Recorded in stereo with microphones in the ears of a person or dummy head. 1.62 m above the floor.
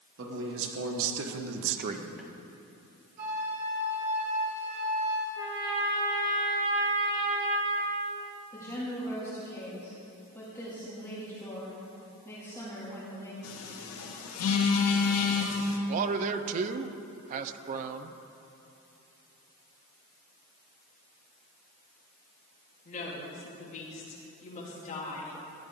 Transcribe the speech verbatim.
Suddenly his form stiffened and straightened. The general rose decays, but this in Lady Shore makes summer when it makes. Water there too? Asked Brown. No, said the beast. You must die.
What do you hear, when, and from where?
0.2 s a man speaking: 70° right (ahead or behind), 2.5 m; by 2.3 s 10° left (ahead or behind), 0.8 m
3.2 s a flute: 55° right (ahead or behind), 2.5 m
5.4 s a trumpet: 25° right (ahead or behind), 2 m
8.5 s a woman speaking: 10° left (ahead or behind), 2.5 m
13.4 s a phone buzzing: 80° left, 1.6 m
15.9 s a man speaking: 45° right (ahead or behind), 0.6 m
22.9 s a woman speaking: 40° left (ahead or behind), 2.5 m